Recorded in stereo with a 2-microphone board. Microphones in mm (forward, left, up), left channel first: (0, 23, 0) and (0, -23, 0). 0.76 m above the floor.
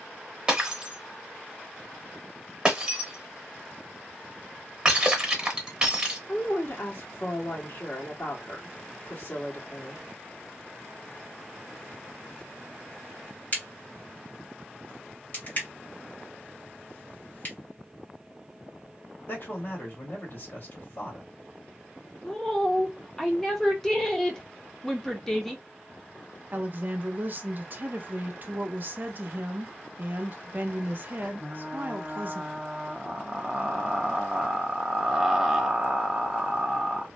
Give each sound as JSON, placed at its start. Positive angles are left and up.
{"t": 0.5, "sound": "breaking glass", "side_deg": -20, "distance_m": 0.9}
{"t": 6.3, "sound": "a woman speaking", "side_deg": 55, "distance_m": 1.2}
{"t": 13.5, "sound": "a crack", "side_deg": 40, "distance_m": 1.7}
{"t": 19.3, "sound": "a man speaking", "side_deg": 50, "distance_m": 1.5}
{"t": 22.2, "sound": "a woman speaking", "side_deg": 10, "distance_m": 0.6}
{"t": 26.5, "sound": "a woman speaking", "side_deg": -45, "distance_m": 0.6}
{"t": 31.4, "sound": "frying", "side_deg": -10, "distance_m": 0.5}